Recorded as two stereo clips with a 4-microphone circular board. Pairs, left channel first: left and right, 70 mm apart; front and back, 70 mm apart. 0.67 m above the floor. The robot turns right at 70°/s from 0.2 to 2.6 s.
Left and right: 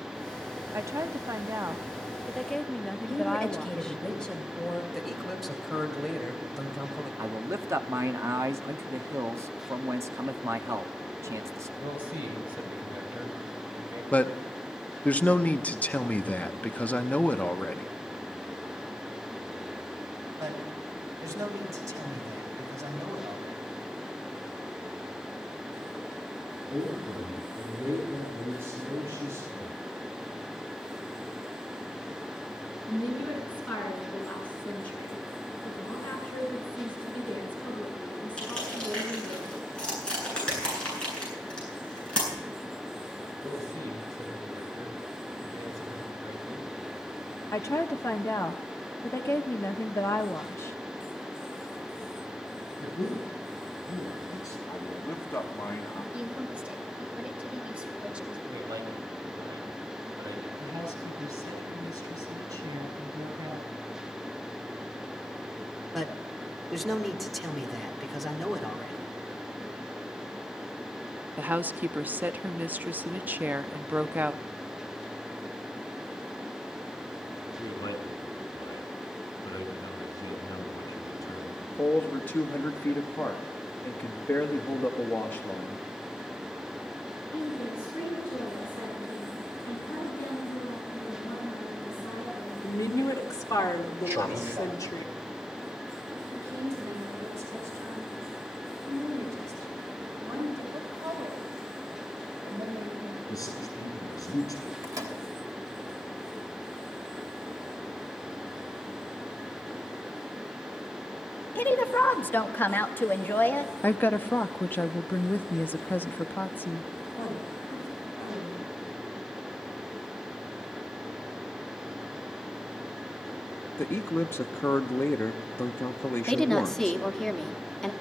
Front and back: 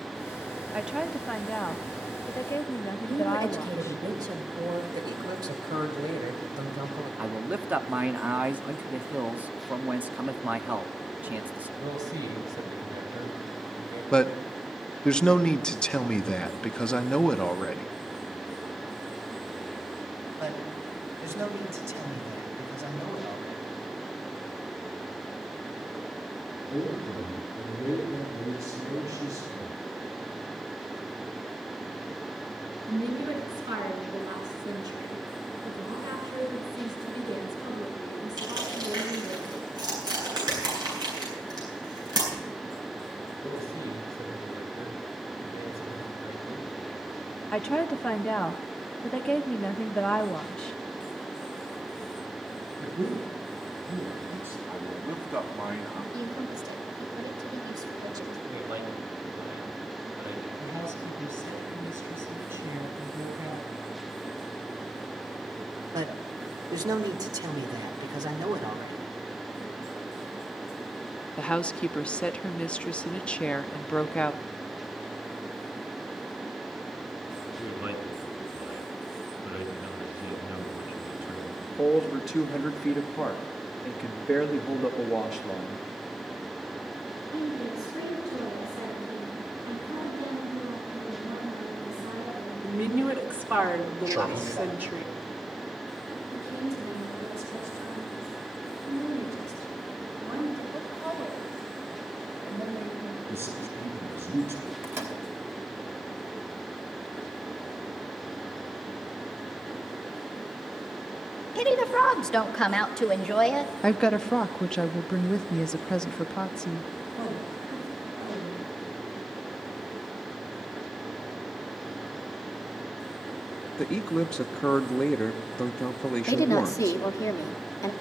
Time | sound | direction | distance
0.7 | a woman speaking | 115° right | 0.7 m
3.1 | a woman speaking | 165° left | 3 m
4.9 | a man speaking | straight behind | 3 m
7.2 | a man speaking | 120° right | 0.8 m
11.8 | a man speaking | 155° right | 4 m
14.1 | a man speaking | 60° left | 0.7 m
20.4 | a man speaking | 130° right | 4 m
26.7 | a man speaking | 145° right | 6.5 m
32.9 | a woman speaking | 160° left | 8 m
38.4 | crushing | 165° left | 9.5 m
43.4 | a man speaking | 140° right | 9 m
47.5 | a woman speaking | 75° left | 0.7 m
52.8 | a man speaking | 125° left | 9 m
54.7 | a man speaking | 130° left | 1.4 m
56.1 | a woman speaking | 160° right | 2.5 m
58.5 | a man speaking | 130° right | 4.5 m
60.6 | a woman speaking | 125° right | 6.5 m
65.9 | a man speaking | straight behind | 1.7 m
71.4 | a woman speaking | 55° right | 0.5 m
77.6 | a man speaking | 115° left | 4 m
81.6 | a man speaking | 90° left | 1.2 m
87.3 | a woman speaking | 150° left | 8.5 m
92.6 | a woman speaking | 120° left | 1.8 m
94.0 | a man speaking | 145° right | 3 m
96.3 | a woman speaking | 140° right | 6 m
100.7 | a woman speaking | 120° right | 2.5 m
103.3 | a man speaking | 125° left | 9.5 m
104.8 | a microwave | 130° right | 3 m
111.5 | a woman speaking | 70° left | 1.0 m
113.8 | a woman speaking | 70° left | 0.5 m
117.2 | a woman speaking | 140° left | 5.5 m
123.8 | a man speaking | 70° left | 0.6 m
126.3 | a woman speaking | 10° left | 1.2 m